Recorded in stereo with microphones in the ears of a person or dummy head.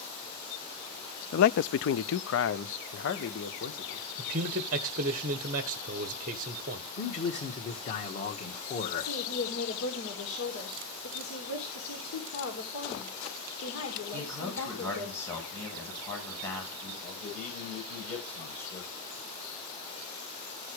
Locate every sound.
1.3 s a man speaking: 55° left (ahead or behind), 0.6 m; by 4.0 s 70° left (ahead or behind), 2.0 m
4.2 s a man speaking: 50° right (ahead or behind), 1.4 m
7.0 s a man speaking: 40° left (ahead or behind), 1.5 m
9.0 s a woman speaking: 85° left, 3.5 m
14.1 s a man speaking: 15° left (ahead or behind), 7.5 m
17.0 s a man speaking: 35° left (ahead or behind), 8 m